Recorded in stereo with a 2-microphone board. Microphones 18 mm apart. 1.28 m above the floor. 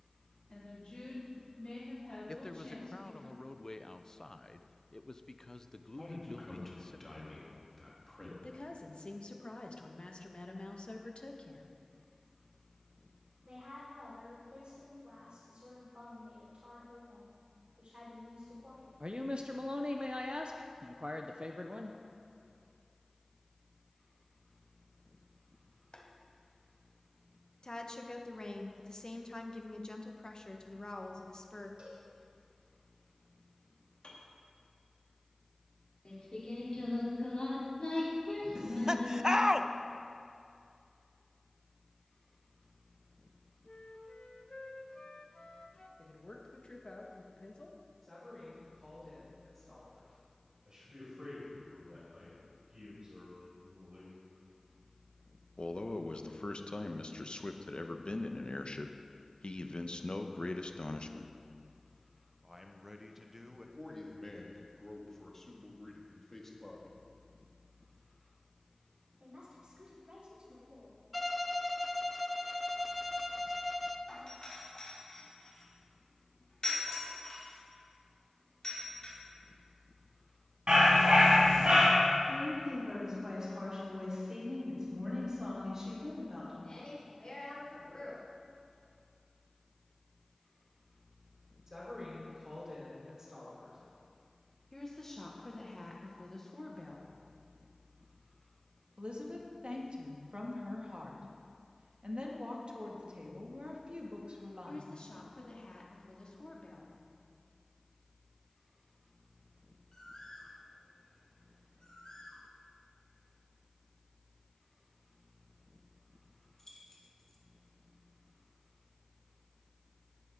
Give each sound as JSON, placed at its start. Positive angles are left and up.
{"t": 0.5, "sound": "a woman speaking", "side_deg": 80, "distance_m": 4.5}
{"t": 2.3, "sound": "a man speaking", "side_deg": 25, "distance_m": 0.5}
{"t": 6.0, "sound": "a man speaking", "side_deg": 5, "distance_m": 2.5}
{"t": 8.4, "sound": "a woman speaking", "side_deg": 80, "distance_m": 1.3}
{"t": 13.4, "sound": "a woman speaking", "side_deg": -80, "distance_m": 4.0}
{"t": 19.0, "sound": "a man speaking", "side_deg": -65, "distance_m": 0.6}
{"t": 25.9, "sound": "boiling", "side_deg": 45, "distance_m": 1.7}
{"t": 27.6, "sound": "a woman speaking", "side_deg": 50, "distance_m": 1.1}
{"t": 31.8, "sound": "a cowbell", "side_deg": -80, "distance_m": 3.0}
{"t": 34.0, "sound": "a piano", "side_deg": 75, "distance_m": 1.9}
{"t": 36.0, "sound": "singing", "side_deg": 70, "distance_m": 3.0}
{"t": 38.5, "sound": "laughter", "side_deg": -40, "distance_m": 0.6}
{"t": 43.6, "sound": "a flute", "side_deg": 70, "distance_m": 1.0}
{"t": 46.0, "sound": "a woman speaking", "side_deg": 55, "distance_m": 1.5}
{"t": 48.0, "sound": "a woman speaking", "side_deg": 10, "distance_m": 4.0}
{"t": 50.6, "sound": "a man speaking", "side_deg": -40, "distance_m": 5.0}
{"t": 55.6, "sound": "a man speaking", "side_deg": 70, "distance_m": 0.8}
{"t": 62.4, "sound": "a man speaking", "side_deg": -10, "distance_m": 0.9}
{"t": 63.8, "sound": "a man speaking", "side_deg": 30, "distance_m": 1.8}
{"t": 69.2, "sound": "a woman speaking", "side_deg": -55, "distance_m": 4.0}
{"t": 71.1, "sound": "a violin", "side_deg": 5, "distance_m": 0.6}
{"t": 74.1, "sound": "a doorbell", "side_deg": 35, "distance_m": 4.0}
{"t": 80.7, "sound": "a dog barking", "side_deg": -50, "distance_m": 5.0}
{"t": 82.3, "sound": "a woman speaking", "side_deg": -25, "distance_m": 3.5}
{"t": 86.6, "sound": "a woman speaking", "side_deg": 40, "distance_m": 4.0}
{"t": 91.7, "sound": "a woman speaking", "side_deg": -35, "distance_m": 4.0}
{"t": 94.7, "sound": "a woman speaking", "side_deg": 30, "distance_m": 1.3}
{"t": 99.0, "sound": "a woman speaking", "side_deg": -90, "distance_m": 1.8}
{"t": 104.7, "sound": "a woman speaking", "side_deg": 75, "distance_m": 2.0}
{"t": 109.9, "sound": "a bird", "side_deg": 60, "distance_m": 3.0}
{"t": 116.6, "sound": "keys jangling", "side_deg": 30, "distance_m": 1.7}